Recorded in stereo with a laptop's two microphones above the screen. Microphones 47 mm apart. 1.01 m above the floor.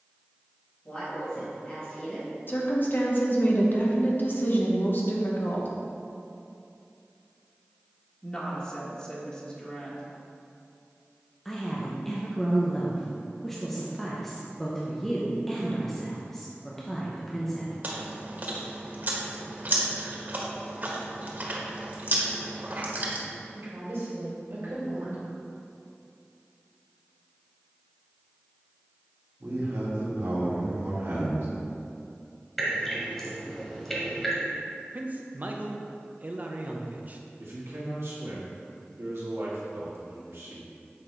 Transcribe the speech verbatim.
Why was it asked Edith. Circumstances made a definite decision most difficult. Nonsense, said Missus Durant. I had an ever-growing love, which will suffice both for you and ourselves, replied the princess. I tried to sleep, but could not. We had the power in our hands. Prince Michael Illarionovich. If you cannot swim, there is a lifebelt under your seat.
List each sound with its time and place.
0.8 s a woman speaking: 45° left (ahead or behind), 1.9 m
2.5 s a woman speaking: 50° left (ahead or behind), 1.0 m
8.2 s a woman speaking: 20° left (ahead or behind), 1.3 m
11.4 s a woman speaking: 10° left (ahead or behind), 0.6 m
17.8 s chewing: 45° right (ahead or behind), 1.1 m
23.6 s a woman speaking: 65° right (ahead or behind), 1.9 m
29.4 s a man speaking: 65° right (ahead or behind), 1.7 m
32.6 s dripping: 10° left (ahead or behind), 1.2 m
34.9 s a man speaking: 40° right (ahead or behind), 0.6 m
37.4 s a man speaking: 75° right (ahead or behind), 1.6 m